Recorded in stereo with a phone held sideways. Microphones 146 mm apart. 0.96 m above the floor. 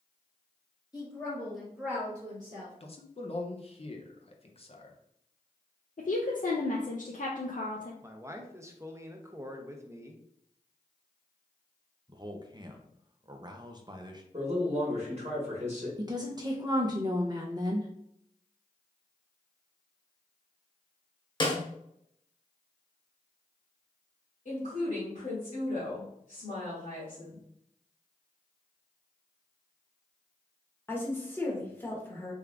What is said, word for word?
He grumbled and growled to himself. Doesn't belong here, I think, sire. If you could send a message to Captain Carlton. My wife is fully in accord with me. The whole camp, aroused by this. For a little longer, she tried for his sake. It doesn't take long to know a man, then. Including Prince Udo, smiled Hyacinth. I sincerely felt for her.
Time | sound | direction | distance
0.9 | a woman speaking | 25° left (ahead or behind) | 1.8 m
2.8 | a man speaking | 45° left (ahead or behind) | 0.5 m
6.0 | a woman speaking | 65° left (ahead or behind) | 0.5 m
8.0 | a man speaking | 20° right (ahead or behind) | 0.6 m
12.1 | a man speaking | 30° right (ahead or behind) | 0.5 m
14.3 | a man speaking | 45° right (ahead or behind) | 1.3 m
16.0 | a woman speaking | 30° right (ahead or behind) | 0.6 m
21.4 | a snare drum | 30° left (ahead or behind) | 0.7 m
24.4 | a woman speaking | 60° left (ahead or behind) | 1.7 m
30.9 | a woman speaking | 15° left (ahead or behind) | 0.9 m